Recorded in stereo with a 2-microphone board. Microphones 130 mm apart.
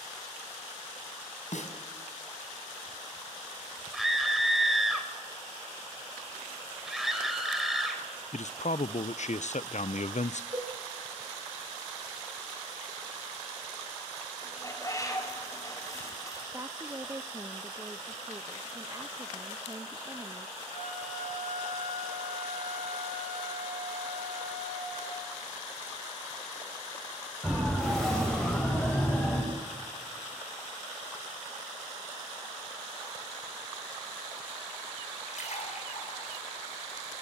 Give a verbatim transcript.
It is probable that she has set down the events. That's the way they came to blaze the cruisers, and after them came the enemies.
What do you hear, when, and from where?
1.5 s a snare drum: 70° left (ahead or behind), 3.5 m
3.9 s a scream: centre (ahead or behind), 5 m
8.3 s a man speaking: 65° left (ahead or behind), 0.5 m
10.5 s a cowbell: 40° right (ahead or behind), 6.5 m
14.4 s a bird: 25° left (ahead or behind), 4 m
16.5 s a woman speaking: 25° right (ahead or behind), 0.6 m
20.7 s a flute: 65° left (ahead or behind), 7 m
27.4 s a siren: centre (ahead or behind), 8 m; by 29.4 s 10° left (ahead or behind), 9 m
35.3 s a splash: 65° left (ahead or behind), 6.5 m